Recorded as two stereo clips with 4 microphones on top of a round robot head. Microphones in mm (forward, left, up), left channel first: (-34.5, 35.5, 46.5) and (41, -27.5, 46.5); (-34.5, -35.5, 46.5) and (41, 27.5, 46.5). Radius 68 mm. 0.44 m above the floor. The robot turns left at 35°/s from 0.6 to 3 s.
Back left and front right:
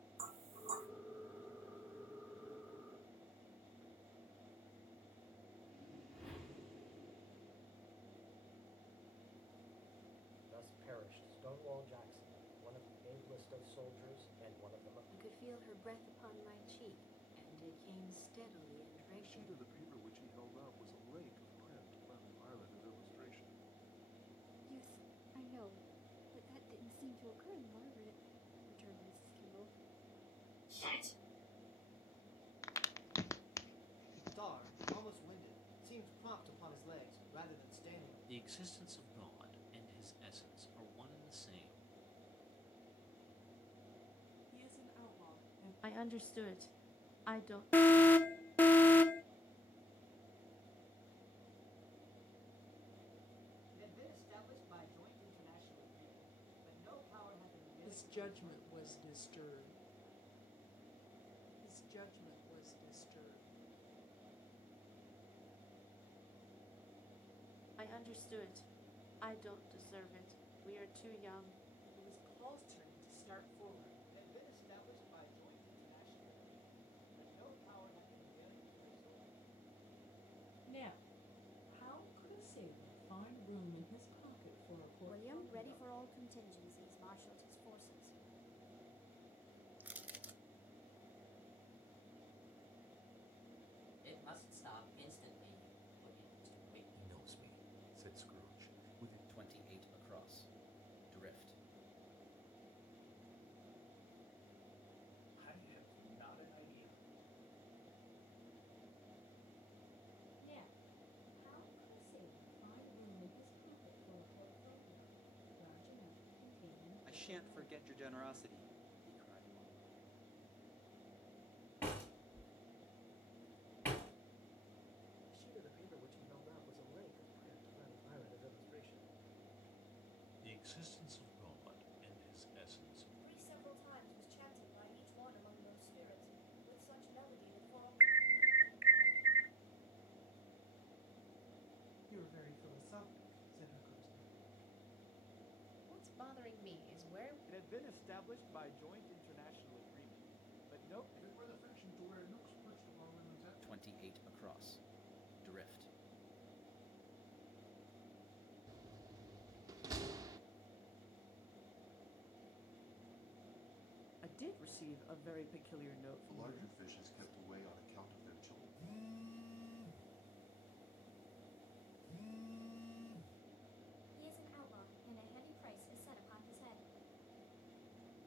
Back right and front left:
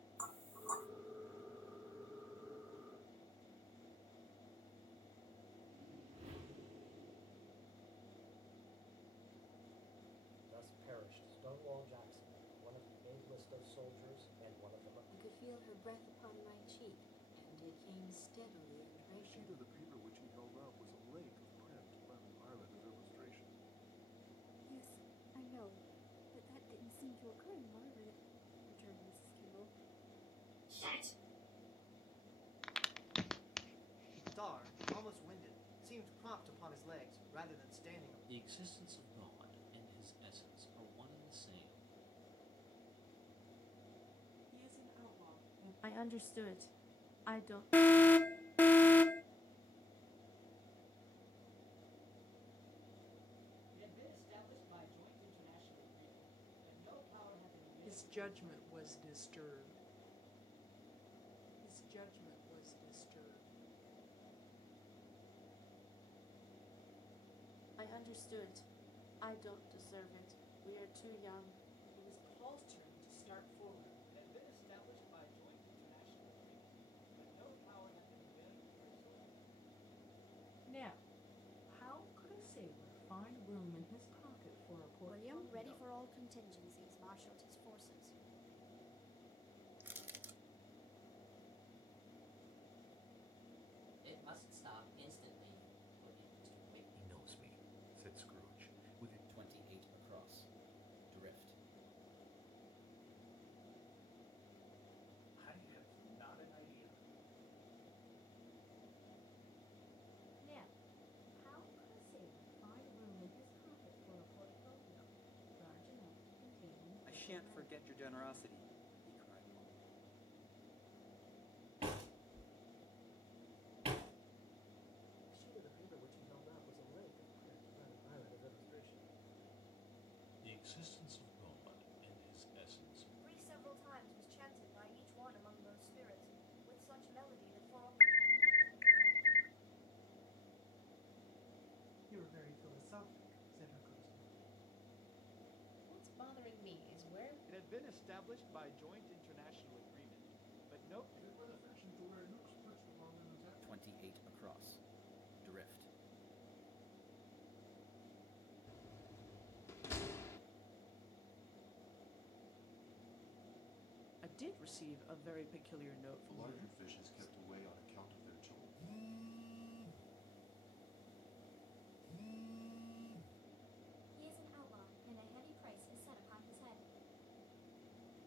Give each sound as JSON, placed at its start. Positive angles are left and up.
{"t": 0.2, "sound": "knocking", "azimuth_deg": -60, "distance_m": 2.5}
{"t": 5.7, "sound": "a whoosh", "azimuth_deg": 50, "distance_m": 3.0}
{"t": 10.5, "sound": "a man speaking", "azimuth_deg": 35, "distance_m": 2.5}
{"t": 15.1, "sound": "a woman speaking", "azimuth_deg": -145, "distance_m": 1.6}
{"t": 19.2, "sound": "a man speaking", "azimuth_deg": 75, "distance_m": 1.2}
{"t": 24.7, "sound": "a woman speaking", "azimuth_deg": -110, "distance_m": 1.1}
{"t": 30.7, "sound": "a shout", "azimuth_deg": 80, "distance_m": 3.0}
{"t": 32.6, "sound": "a crack", "azimuth_deg": 140, "distance_m": 0.6}
{"t": 34.4, "sound": "a man speaking", "azimuth_deg": 130, "distance_m": 2.0}
{"t": 38.3, "sound": "a man speaking", "azimuth_deg": 45, "distance_m": 1.1}
{"t": 44.5, "sound": "a woman speaking", "azimuth_deg": 70, "distance_m": 3.5}
{"t": 45.8, "sound": "a woman speaking", "azimuth_deg": -165, "distance_m": 0.8}
{"t": 47.7, "sound": "an alarm", "azimuth_deg": 180, "distance_m": 0.8}
{"t": 53.8, "sound": "a man speaking", "azimuth_deg": 35, "distance_m": 5.0}
{"t": 57.9, "sound": "a woman speaking", "azimuth_deg": 120, "distance_m": 1.4}
{"t": 61.6, "sound": "a woman speaking", "azimuth_deg": -175, "distance_m": 1.5}
{"t": 67.8, "sound": "a woman speaking", "azimuth_deg": -145, "distance_m": 1.3}
{"t": 72.0, "sound": "a woman speaking", "azimuth_deg": -150, "distance_m": 2.5}
{"t": 74.1, "sound": "a man speaking", "azimuth_deg": -170, "distance_m": 3.5}
{"t": 80.7, "sound": "a woman speaking", "azimuth_deg": 140, "distance_m": 2.5}
{"t": 85.0, "sound": "a woman speaking", "azimuth_deg": 125, "distance_m": 1.1}
{"t": 89.8, "sound": "crushing", "azimuth_deg": 10, "distance_m": 0.7}
{"t": 94.0, "sound": "a man speaking", "azimuth_deg": 70, "distance_m": 5.0}
{"t": 97.0, "sound": "a man speaking", "azimuth_deg": -25, "distance_m": 1.0}
{"t": 99.3, "sound": "a man speaking", "azimuth_deg": 60, "distance_m": 2.0}
{"t": 105.4, "sound": "a man speaking", "azimuth_deg": 180, "distance_m": 4.0}
{"t": 110.4, "sound": "a woman speaking", "azimuth_deg": 140, "distance_m": 2.5}
{"t": 117.1, "sound": "a man speaking", "azimuth_deg": -105, "distance_m": 0.9}
{"t": 121.8, "sound": "a door slam", "azimuth_deg": 65, "distance_m": 7.0}
{"t": 125.3, "sound": "a man speaking", "azimuth_deg": -130, "distance_m": 1.6}
{"t": 130.4, "sound": "a man speaking", "azimuth_deg": -135, "distance_m": 1.7}
{"t": 133.2, "sound": "a woman speaking", "azimuth_deg": 120, "distance_m": 2.5}
{"t": 138.0, "sound": "an alarm", "azimuth_deg": -100, "distance_m": 0.6}
{"t": 142.1, "sound": "a woman speaking", "azimuth_deg": 95, "distance_m": 2.0}
{"t": 145.9, "sound": "a woman speaking", "azimuth_deg": -130, "distance_m": 1.8}
{"t": 147.5, "sound": "a man speaking", "azimuth_deg": 110, "distance_m": 0.7}
{"t": 151.1, "sound": "a man speaking", "azimuth_deg": 70, "distance_m": 5.0}
{"t": 153.6, "sound": "a man speaking", "azimuth_deg": 70, "distance_m": 0.7}
{"t": 158.7, "sound": "a door slam", "azimuth_deg": -85, "distance_m": 0.6}
{"t": 164.2, "sound": "a woman speaking", "azimuth_deg": 130, "distance_m": 0.9}
{"t": 166.3, "sound": "a man speaking", "azimuth_deg": -170, "distance_m": 2.5}
{"t": 168.8, "sound": "a phone buzzing", "azimuth_deg": -155, "distance_m": 2.0}
{"t": 174.2, "sound": "a woman speaking", "azimuth_deg": 85, "distance_m": 2.5}